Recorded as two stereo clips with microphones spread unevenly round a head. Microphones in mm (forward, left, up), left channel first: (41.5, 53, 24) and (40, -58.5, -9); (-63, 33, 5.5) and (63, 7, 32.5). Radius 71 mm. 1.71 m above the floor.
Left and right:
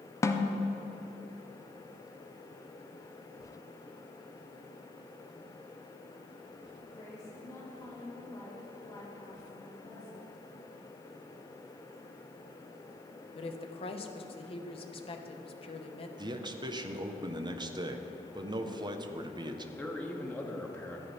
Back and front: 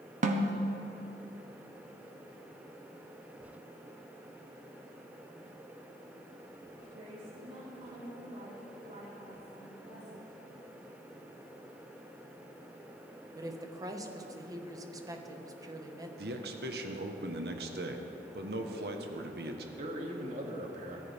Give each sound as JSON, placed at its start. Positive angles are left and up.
{"t": 0.2, "sound": "a snare drum", "azimuth_deg": 25, "distance_m": 1.3}
{"t": 6.9, "sound": "a woman speaking", "azimuth_deg": 30, "distance_m": 4.5}
{"t": 13.3, "sound": "a woman speaking", "azimuth_deg": 50, "distance_m": 1.6}
{"t": 16.2, "sound": "a man speaking", "azimuth_deg": -35, "distance_m": 1.3}
{"t": 19.8, "sound": "a man speaking", "azimuth_deg": 20, "distance_m": 2.5}